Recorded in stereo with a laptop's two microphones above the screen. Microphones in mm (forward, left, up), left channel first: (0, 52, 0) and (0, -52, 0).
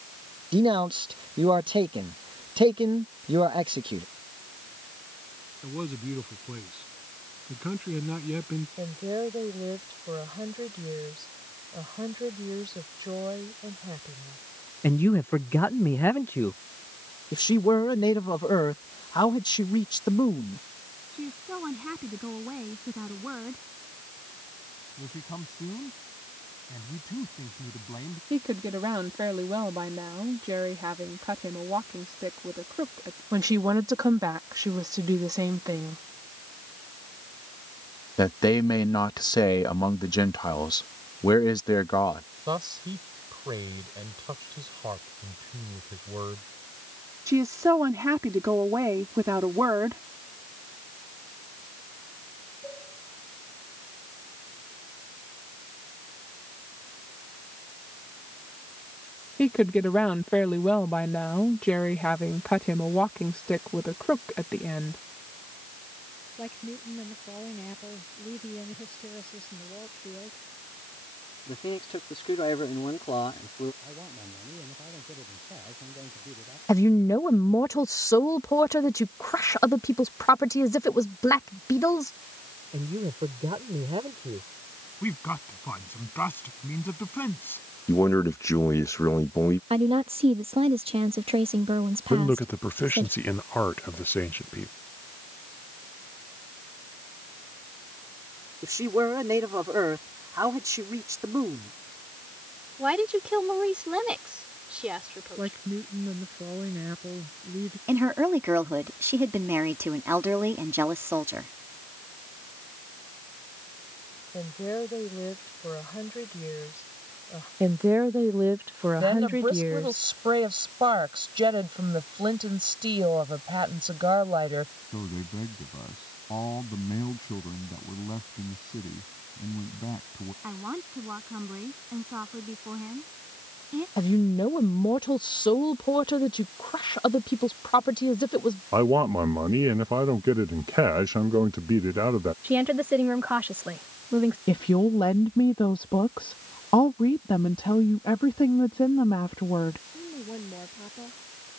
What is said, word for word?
Denounced, you are taken. Taken, you are executed. It was a beautiful place. The country had not yet been... And there they lived for a hundred years, a hundred years of joy and happiness. And you have forgotten me, haven't you? If she were a native of Earth, how had she reached the moon? She is so unhappy to go away without a word. Will she come soon? And he too thinks me to blame. He could get around fairly well by now, Jerry having cut him a walking stick with a crook. When she wanted to come back, she was to do the same thing. That they may not say among the Gentiles, where is their God? Thus he prayed and touched his harp in tune with his word. She is so unhappy to go away without a word. He could get around fairly well by now, Jerry having cut him a walking stick with a crook at the end. Like Newton and the falling apple, Levy and the hysteresis in the Waldfield. The phoenix took the screwdriver in one claw and flew. I want my money, and if I don't get it in cash, I'm going to beat it up. Have you no immortal soul, Porter, that you crush other people's property as if it was black beetles? And you have forgotten me, haven't you? We've got to find some drastic means of defense. He wondered if Julius really believed. I do not see the slightest chance of tracing Berwin's past. Then look at the proficiency in the art of this ancient people. If she were a native of Earth, how had she reached the moon? Why did you kill Maurice Lennox? She asked reproachfully. Like Newton and the falling apple. Lead. In her early girlhood, she had been married to an elderly and jealous soldier. And there they lived for a hundred years. Uh, and there they lived for a hundred years. Then a brisk little spray of sparks jetted from the flint and steel of a patent cigar lighter. So they begged of us, all the male children that were left in the city, and went back to what... I wanted to walk humbly and softly before him. It... Have you no immortal soul, Porter, that you crush other people's property as if it was... I want my money, and if I don't get it in cash, I'm going to beat it out of that... She entered the sitting room cautiously, moving... If you'll lend me those books, I'll read them and tell you everything that's in them afterward. Only one more, Papa.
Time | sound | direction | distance
0.5 | a man speaking | 50° right (ahead or behind) | ?
5.6 | a man speaking | 10° right (ahead or behind) | ?
8.8 | a woman speaking | 45° right (ahead or behind) | ?
14.8 | a man speaking | 20° left (ahead or behind) | ?
17.3 | a man speaking | 45° left (ahead or behind) | ?
21.1 | a woman speaking | 5° right (ahead or behind) | ?
25.0 | a man speaking | 40° left (ahead or behind) | ?
28.3 | a woman speaking | 45° right (ahead or behind) | ?
33.3 | a woman speaking | 35° right (ahead or behind) | ?
38.2 | a man speaking | 40° left (ahead or behind) | ?
42.5 | a man speaking | 45° right (ahead or behind) | ?
47.3 | a woman speaking | 30° right (ahead or behind) | ?
52.6 | a man speaking | 10° left (ahead or behind) | ?
59.4 | a woman speaking | 10° left (ahead or behind) | ?
66.4 | a woman speaking | 10° left (ahead or behind) | ?
71.5 | a man speaking | 60° left (ahead or behind) | ?
73.8 | a man speaking | 15° right (ahead or behind) | ?
76.7 | a woman speaking | 30° left (ahead or behind) | ?
82.7 | a man speaking | 60° right (ahead or behind) | ?
85.0 | a man speaking | 20° left (ahead or behind) | ?
87.9 | a man speaking | 30° left (ahead or behind) | ?
89.7 | a woman speaking | 65° right (ahead or behind) | ?
92.1 | a man speaking | 20° left (ahead or behind) | ?
98.6 | a man speaking | 30° right (ahead or behind) | ?
102.8 | a woman speaking | 10° right (ahead or behind) | ?
105.4 | a woman speaking | 25° right (ahead or behind) | ?
107.9 | a woman speaking | 25° right (ahead or behind) | ?
114.3 | a woman speaking | 25° left (ahead or behind) | ?
117.6 | a woman speaking | 20° right (ahead or behind) | ?
119.0 | a woman speaking | 50° right (ahead or behind) | ?
124.9 | a man speaking | 40° left (ahead or behind) | ?
130.4 | a woman speaking | 20° right (ahead or behind) | ?
134.0 | a woman speaking | 45° left (ahead or behind) | ?
138.7 | a man speaking | 40° right (ahead or behind) | ?
142.4 | a woman speaking | 15° right (ahead or behind) | ?
144.5 | a woman speaking | 50° left (ahead or behind) | ?
149.9 | a woman speaking | 25° left (ahead or behind) | ?